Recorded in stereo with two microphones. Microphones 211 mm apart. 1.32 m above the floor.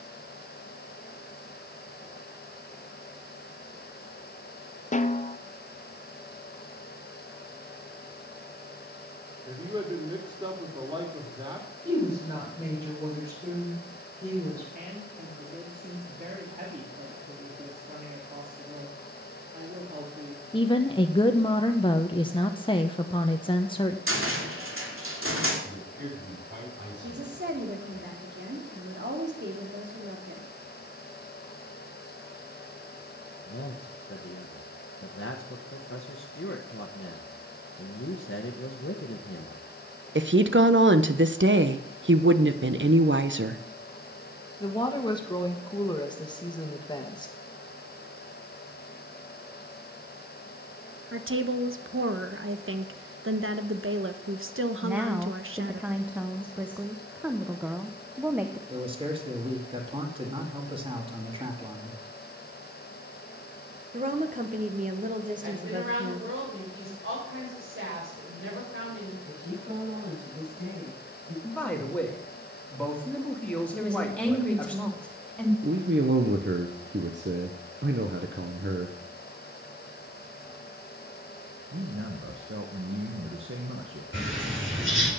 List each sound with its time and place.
4.9 s a snare drum: 35° left (ahead or behind), 0.5 m
9.4 s a man speaking: 20° right (ahead or behind), 3 m
11.8 s a woman speaking: 20° right (ahead or behind), 4.5 m
14.7 s a woman speaking: 40° right (ahead or behind), 2.5 m
20.5 s a woman speaking: 25° left (ahead or behind), 0.7 m
24.1 s a cupboard door: 85° right, 2.5 m
25.6 s a man speaking: 50° right (ahead or behind), 7 m
27.0 s a woman speaking: 55° right (ahead or behind), 2.5 m
33.5 s a man speaking: 70° left (ahead or behind), 1.1 m
40.1 s a woman speaking: 65° right (ahead or behind), 0.8 m
44.6 s a woman speaking: 20° left (ahead or behind), 1.6 m
51.1 s a woman speaking: 75° right (ahead or behind), 0.9 m
54.8 s a woman speaking: 10° right (ahead or behind), 0.7 m
58.7 s a man speaking: 25° right (ahead or behind), 2 m
63.9 s a woman speaking: 40° right (ahead or behind), 1.3 m
65.4 s a woman speaking: 80° right, 6 m
69.2 s a woman speaking: 55° right (ahead or behind), 7 m
71.4 s a man speaking: 5° left (ahead or behind), 2.5 m
73.8 s a woman speaking: 5° left (ahead or behind), 2.5 m
75.6 s a man speaking: 60° right (ahead or behind), 0.9 m
81.7 s a man speaking: 75° right (ahead or behind), 1.2 m
84.1 s a bird: 70° right (ahead or behind), 6 m